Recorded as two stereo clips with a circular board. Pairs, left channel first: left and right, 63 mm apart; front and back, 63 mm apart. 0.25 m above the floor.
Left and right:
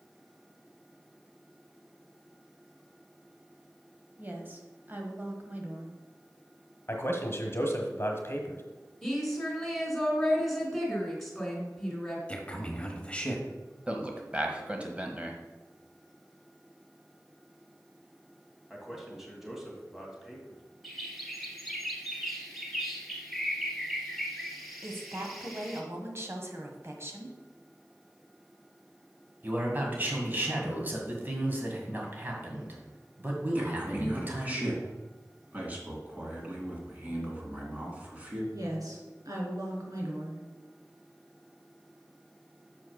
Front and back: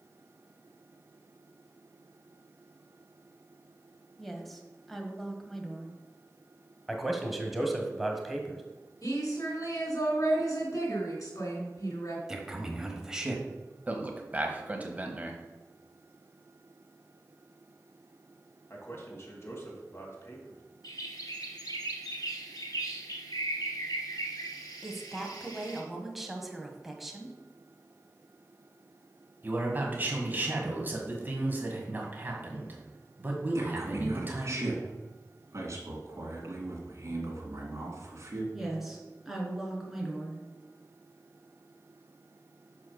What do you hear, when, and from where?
4.2 s a woman speaking: 85° right, 1.2 m
6.9 s a man speaking: 90° left, 1.3 m
9.0 s a woman speaking: 5° left, 2.5 m
12.3 s a man speaking: 120° left, 1.1 m
13.9 s a man speaking: 145° right, 1.2 m
18.7 s a man speaking: 10° right, 2 m
20.8 s a bird: straight ahead, 1.7 m
24.8 s a woman speaking: 95° right, 1.2 m
29.4 s a man speaking: 135° right, 1.8 m
33.5 s a man speaking: 155° right, 2 m
38.5 s a woman speaking: 95° right, 2.5 m